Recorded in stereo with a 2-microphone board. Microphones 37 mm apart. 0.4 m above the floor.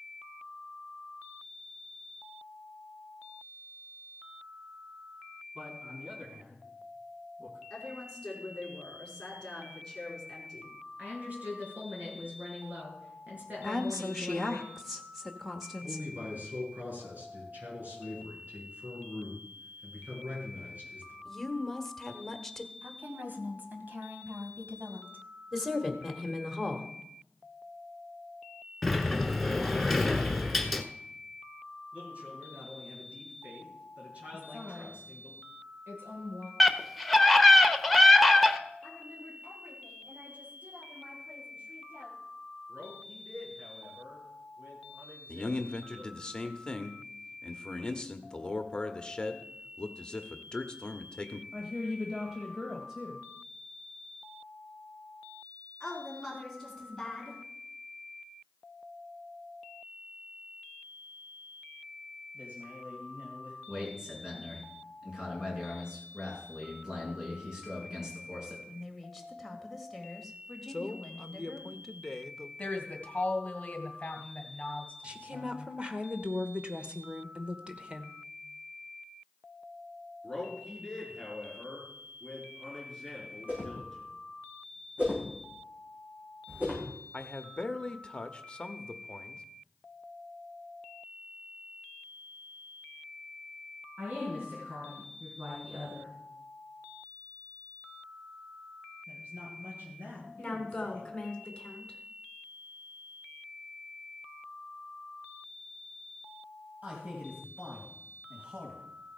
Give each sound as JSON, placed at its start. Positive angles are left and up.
{"t": 5.5, "sound": "a man speaking", "side_deg": -35, "distance_m": 3.5}
{"t": 7.7, "sound": "a woman speaking", "side_deg": 5, "distance_m": 5.0}
{"t": 11.0, "sound": "a woman speaking", "side_deg": -40, "distance_m": 5.5}
{"t": 13.6, "sound": "a woman speaking", "side_deg": -5, "distance_m": 0.9}
{"t": 15.8, "sound": "a man speaking", "side_deg": -50, "distance_m": 5.5}
{"t": 21.2, "sound": "a woman speaking", "side_deg": 5, "distance_m": 1.2}
{"t": 22.8, "sound": "a woman speaking", "side_deg": -55, "distance_m": 2.0}
{"t": 25.5, "sound": "a woman speaking", "side_deg": -10, "distance_m": 1.6}
{"t": 28.8, "sound": "a sliding door", "side_deg": 0, "distance_m": 1.2}
{"t": 31.9, "sound": "a man speaking", "side_deg": -35, "distance_m": 6.5}
{"t": 34.3, "sound": "a woman speaking", "side_deg": -75, "distance_m": 9.0}
{"t": 36.6, "sound": "a scream", "side_deg": 0, "distance_m": 1.0}
{"t": 38.8, "sound": "a woman speaking", "side_deg": -45, "distance_m": 8.5}
{"t": 42.7, "sound": "a man speaking", "side_deg": -70, "distance_m": 6.5}
{"t": 45.3, "sound": "a man speaking", "side_deg": 20, "distance_m": 1.0}
{"t": 51.5, "sound": "a woman speaking", "side_deg": -10, "distance_m": 1.7}
{"t": 55.8, "sound": "a woman speaking", "side_deg": 5, "distance_m": 4.5}
{"t": 62.3, "sound": "a man speaking", "side_deg": -50, "distance_m": 2.5}
{"t": 63.7, "sound": "a man speaking", "side_deg": -20, "distance_m": 6.0}
{"t": 68.7, "sound": "a woman speaking", "side_deg": 0, "distance_m": 2.0}
{"t": 70.7, "sound": "a man speaking", "side_deg": 0, "distance_m": 0.8}
{"t": 72.6, "sound": "a woman speaking", "side_deg": 35, "distance_m": 2.0}
{"t": 75.0, "sound": "a woman speaking", "side_deg": -30, "distance_m": 1.1}
{"t": 80.2, "sound": "a man speaking", "side_deg": 5, "distance_m": 5.0}
{"t": 83.5, "sound": "a whoosh", "side_deg": -40, "distance_m": 6.0}
{"t": 87.1, "sound": "a man speaking", "side_deg": 30, "distance_m": 0.8}
{"t": 94.0, "sound": "a woman speaking", "side_deg": -75, "distance_m": 4.0}
{"t": 99.1, "sound": "a woman speaking", "side_deg": -60, "distance_m": 8.5}
{"t": 100.4, "sound": "a woman speaking", "side_deg": 15, "distance_m": 3.5}
{"t": 106.8, "sound": "a man speaking", "side_deg": -50, "distance_m": 2.5}